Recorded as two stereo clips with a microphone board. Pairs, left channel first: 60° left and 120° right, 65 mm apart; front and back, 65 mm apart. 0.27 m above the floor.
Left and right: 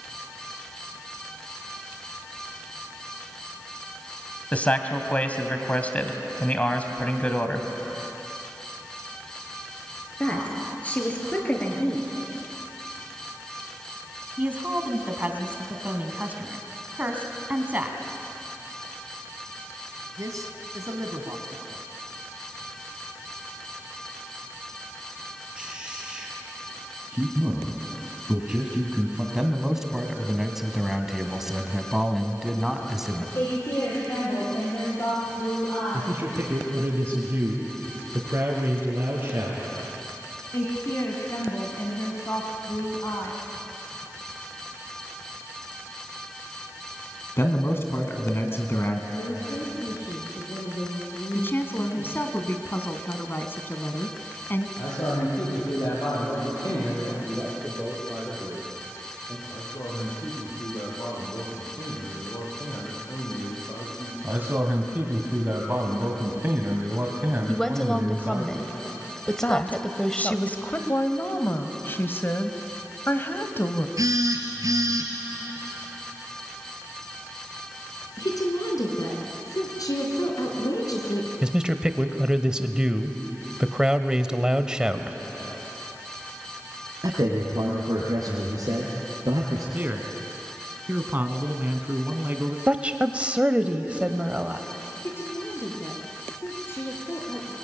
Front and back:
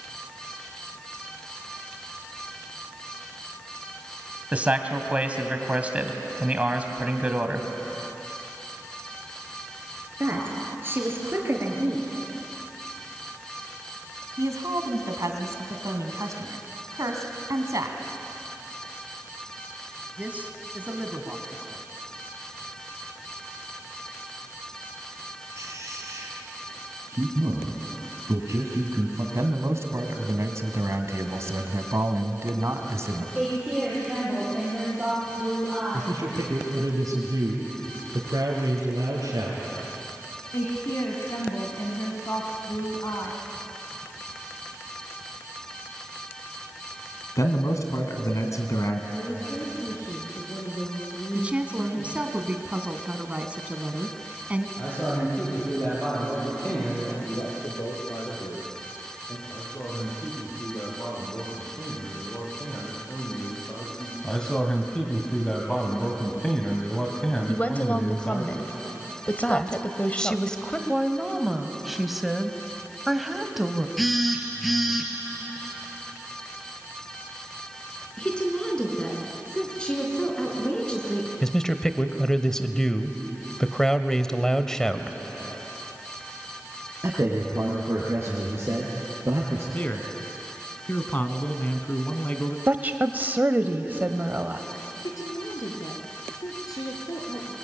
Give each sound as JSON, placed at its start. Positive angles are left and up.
{"t": 4.5, "sound": "a man speaking", "azimuth_deg": 120, "distance_m": 2.0}
{"t": 10.2, "sound": "a woman speaking", "azimuth_deg": 130, "distance_m": 5.0}
{"t": 14.4, "sound": "a woman speaking", "azimuth_deg": 180, "distance_m": 2.5}
{"t": 20.2, "sound": "a man speaking", "azimuth_deg": -120, "distance_m": 2.5}
{"t": 25.6, "sound": "a man speaking", "azimuth_deg": 170, "distance_m": 2.5}
{"t": 29.3, "sound": "a man speaking", "azimuth_deg": 160, "distance_m": 2.0}
{"t": 33.4, "sound": "a woman speaking", "azimuth_deg": 100, "distance_m": 8.5}
{"t": 35.9, "sound": "a man speaking", "azimuth_deg": -165, "distance_m": 4.5}
{"t": 40.5, "sound": "a woman speaking", "azimuth_deg": 25, "distance_m": 2.5}
{"t": 47.4, "sound": "a man speaking", "azimuth_deg": 15, "distance_m": 2.5}
{"t": 49.1, "sound": "a woman speaking", "azimuth_deg": 55, "distance_m": 4.0}
{"t": 51.3, "sound": "a woman speaking", "azimuth_deg": 115, "distance_m": 2.0}
{"t": 54.8, "sound": "a man speaking", "azimuth_deg": 60, "distance_m": 8.5}
{"t": 57.2, "sound": "a man speaking", "azimuth_deg": -25, "distance_m": 7.5}
{"t": 59.5, "sound": "a man speaking", "azimuth_deg": 50, "distance_m": 6.5}
{"t": 64.2, "sound": "a man speaking", "azimuth_deg": -70, "distance_m": 2.0}
{"t": 67.5, "sound": "a woman speaking", "azimuth_deg": -10, "distance_m": 1.3}
{"t": 69.4, "sound": "a woman speaking", "azimuth_deg": 60, "distance_m": 1.3}
{"t": 70.9, "sound": "a woman speaking", "azimuth_deg": 95, "distance_m": 1.5}
{"t": 74.0, "sound": "a phone buzzing", "azimuth_deg": -90, "distance_m": 3.0}
{"t": 78.2, "sound": "a woman speaking", "azimuth_deg": 75, "distance_m": 4.0}
{"t": 81.4, "sound": "a man speaking", "azimuth_deg": -60, "distance_m": 1.1}
{"t": 87.0, "sound": "a man speaking", "azimuth_deg": -135, "distance_m": 4.5}
{"t": 89.7, "sound": "a man speaking", "azimuth_deg": -60, "distance_m": 2.0}
{"t": 92.7, "sound": "a woman speaking", "azimuth_deg": -170, "distance_m": 1.0}
{"t": 95.0, "sound": "a woman speaking", "azimuth_deg": 10, "distance_m": 4.5}